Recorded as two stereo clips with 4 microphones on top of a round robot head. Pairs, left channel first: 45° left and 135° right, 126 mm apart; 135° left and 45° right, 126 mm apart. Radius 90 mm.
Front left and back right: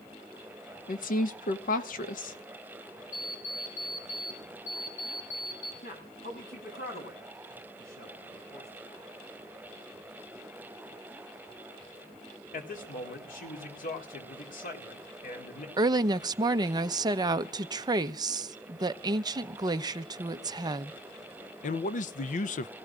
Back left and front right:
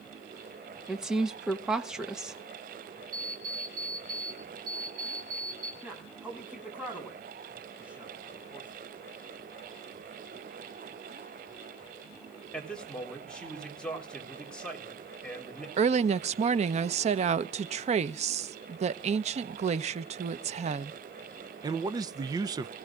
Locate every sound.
0.9 s a woman speaking: 45° left, 1.5 m
3.1 s an alarm clock: 10° left, 2.5 m
5.8 s a man speaking: 40° left, 9 m
12.5 s a man speaking: 55° left, 4 m
15.8 s a woman speaking: 80° right, 0.8 m
21.6 s a man speaking: 20° left, 0.7 m